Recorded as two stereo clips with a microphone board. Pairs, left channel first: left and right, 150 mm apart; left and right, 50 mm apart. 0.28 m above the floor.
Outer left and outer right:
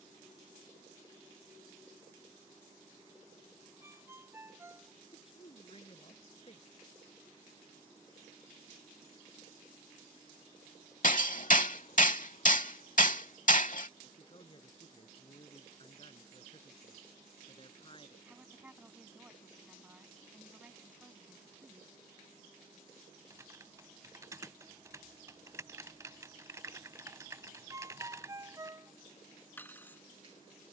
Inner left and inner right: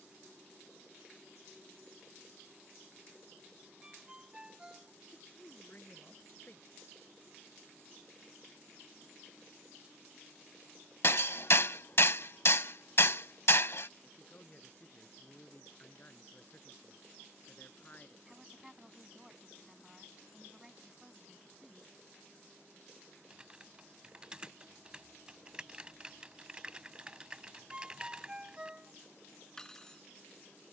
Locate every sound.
3.8 s a ringtone: 15° right (ahead or behind)
5.1 s a man speaking: 40° left (ahead or behind)
11.0 s hammering: 60° left (ahead or behind)
14.0 s a man speaking: 35° left (ahead or behind)
18.2 s a woman speaking: 10° right (ahead or behind)
23.3 s typing on a keyboard: 20° right (ahead or behind)
27.7 s a ringtone: 20° right (ahead or behind)
29.6 s cutlery clinking: 15° left (ahead or behind)